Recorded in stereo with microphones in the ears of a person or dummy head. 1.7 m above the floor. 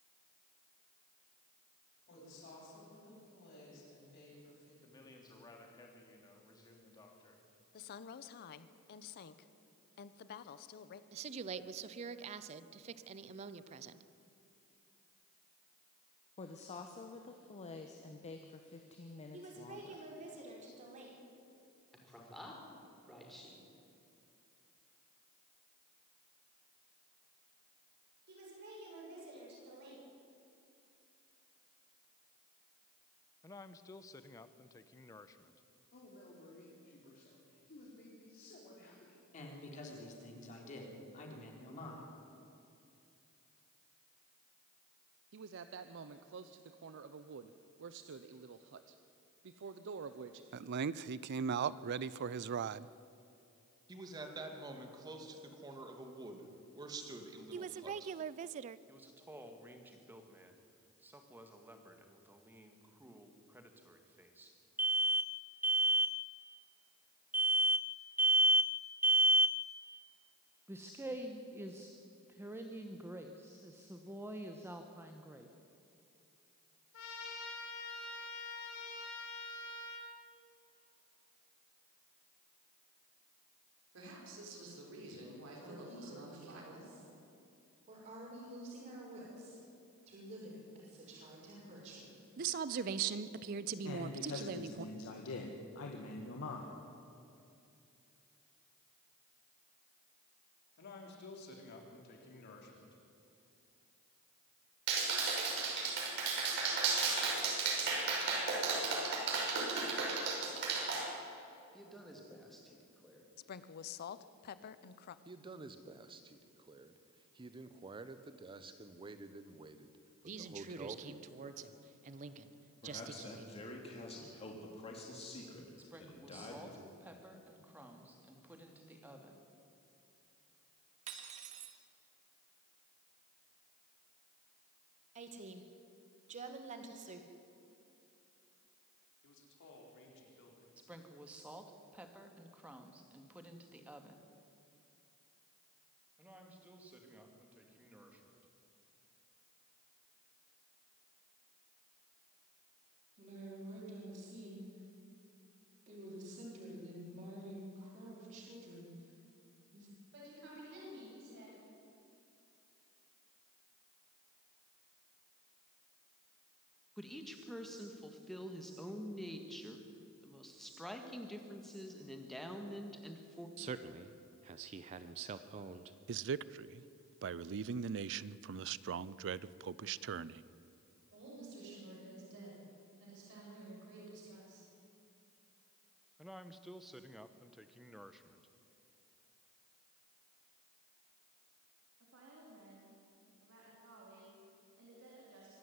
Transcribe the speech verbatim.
For the stocks of the employees and paid for fifty. The millions are rather heavy, you know, resumed the doctor. The sun rose high and sank, and the battle still raged. Acidulate with sulfuric acid to fix any ammonia present. For the saucer with the fillets and bake for fifteen minutes. He was a regular visitor to the lake. Papa, cried she. He was a regular visitor to the lake. And I'm still sitting up and taking nourishment. Oh, Melbury, keep yourself. He was made me so unhappy. And because of these things I did, I demand no mind. He was at that moment close to the corner of a wood where stood a little hut, before the door of which... At length he came out, ready for his ride. He was at that moment close to the corner of a wood where stood a little hut. He was a regular visitor. He was a tall, rangy-built man, supple as a leopard and with a lean, cruel, predatory face. Biscay is Pyrenean grapes, as Savoy is Alpine grape. Perhaps this was the reason why Philip was not flightless. Or are we losing our wits through living at such high temperature? This observation appeared to be and more particularly important. I did. I demand no mind. And I'm still sitting up and taking nourishment. He had done his best, he declared. Sprinkle with salt, pepper, and crumb. He had done his best, he declared. He had inquired at the desk and waited and waited. These the intruders came towards him, and Lincoln, gesticulating. Perhaps that very chasm held the priceless secret. Sprinkle with salt, pepper, and crumbs, and put into the oven. eighteen. German lentil soup. He was a tall, rangy building. Sprinkle with salt, pepper, and crumbs, and put into the oven. And I'm still sitting up and taking nourishment. When I arrived on the scene, they were the center of an admiring crowd of children. But you comprehend me, he said. Could each person fulfill his own nature, the most striking differences in endowment and fortune? Certainly, as he had himself owned. His victory, by relieving the nation from the strong dread of popish tyranny. Old Mister Shorter is dead, and his family are in great distress. And I'm still sitting up and taking nourishment.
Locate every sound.
2.1 s a woman speaking: 60° left (ahead or behind), 9.5 m
4.8 s a man speaking: 20° left (ahead or behind), 3.5 m
7.7 s a woman speaking: 55° left (ahead or behind), 0.9 m
11.1 s a woman speaking: 35° right (ahead or behind), 0.9 m
16.4 s a woman speaking: 35° left (ahead or behind), 1.2 m
19.3 s a woman speaking: 45° right (ahead or behind), 4.5 m
21.9 s a man speaking: centre (ahead or behind), 5.5 m
28.3 s a woman speaking: 60° right (ahead or behind), 7.5 m
33.4 s a man speaking: 20° left (ahead or behind), 0.9 m
35.9 s a man speaking: 50° left (ahead or behind), 3.5 m
39.3 s a man speaking: 45° left (ahead or behind), 4 m
45.3 s a man speaking: 70° right (ahead or behind), 0.8 m
50.5 s a man speaking: 60° right (ahead or behind), 0.6 m
53.9 s a man speaking: 20° right (ahead or behind), 2.5 m
57.5 s a woman speaking: 40° right (ahead or behind), 0.5 m
58.9 s a man speaking: 10° right (ahead or behind), 2 m
64.8 s an alarm: 10° right (ahead or behind), 0.6 m
70.7 s a man speaking: 10° right (ahead or behind), 1.0 m
76.9 s a trumpet: 80° left, 3 m
83.9 s a woman speaking: 80° right, 6 m
85.6 s a woman speaking: 45° right (ahead or behind), 6.5 m
92.4 s a woman speaking: 50° right (ahead or behind), 0.8 m
93.8 s a man speaking: 80° left, 1.9 m
100.8 s a man speaking: 60° left (ahead or behind), 3.5 m
104.9 s a clap: 65° right (ahead or behind), 6 m
111.7 s a man speaking: centre (ahead or behind), 3 m
113.4 s a woman speaking: 55° left (ahead or behind), 0.8 m
115.2 s a man speaking: 30° right (ahead or behind), 1.1 m
120.2 s a man speaking: 40° right (ahead or behind), 1.4 m
122.8 s a man speaking: 35° left (ahead or behind), 3.5 m
125.8 s a woman speaking: 10° right (ahead or behind), 3 m
131.1 s cutlery clinking: 40° right (ahead or behind), 1.5 m
135.2 s a woman speaking: 40° right (ahead or behind), 1.8 m
139.2 s a man speaking: 75° left (ahead or behind), 4 m
140.8 s a woman speaking: 5° right (ahead or behind), 2 m
146.2 s a man speaking: 10° right (ahead or behind), 3 m
153.2 s a woman speaking: 45° right (ahead or behind), 5 m
160.1 s a woman speaking: 65° right (ahead or behind), 8.5 m
167.0 s a woman speaking: 5° left (ahead or behind), 1.8 m
173.6 s a man speaking: 35° right (ahead or behind), 0.8 m
176.1 s a man speaking: 65° right (ahead or behind), 0.6 m
181.1 s a woman speaking: 70° right (ahead or behind), 7 m
186.2 s a man speaking: centre (ahead or behind), 1.0 m
192.0 s a woman speaking: 75° right (ahead or behind), 4 m